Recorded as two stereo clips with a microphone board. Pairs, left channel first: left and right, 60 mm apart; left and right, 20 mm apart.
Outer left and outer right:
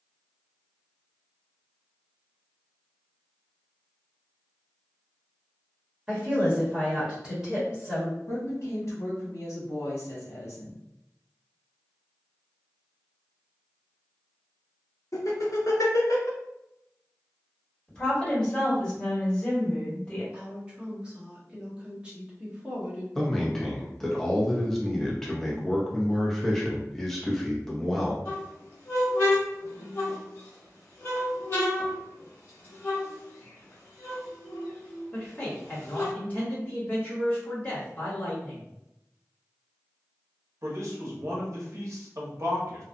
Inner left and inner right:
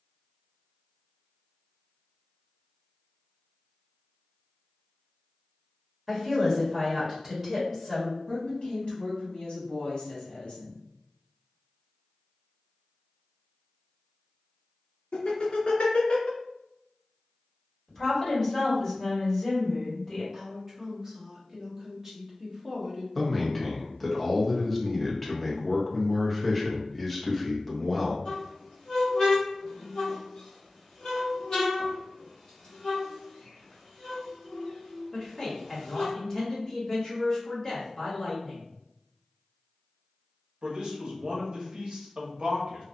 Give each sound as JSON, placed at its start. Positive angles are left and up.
{"t": 6.1, "sound": "a woman speaking", "side_deg": -10, "distance_m": 1.2}
{"t": 8.3, "sound": "a woman speaking", "side_deg": 65, "distance_m": 0.9}
{"t": 15.1, "sound": "laughter", "side_deg": 65, "distance_m": 0.8}
{"t": 17.9, "sound": "a woman speaking", "side_deg": 25, "distance_m": 1.6}
{"t": 20.3, "sound": "a woman speaking", "side_deg": -15, "distance_m": 1.2}
{"t": 23.1, "sound": "a man speaking", "side_deg": 5, "distance_m": 0.9}
{"t": 28.2, "sound": "a squeak", "side_deg": 40, "distance_m": 1.6}
{"t": 35.1, "sound": "a man speaking", "side_deg": 30, "distance_m": 1.5}
{"t": 40.6, "sound": "a man speaking", "side_deg": -60, "distance_m": 0.9}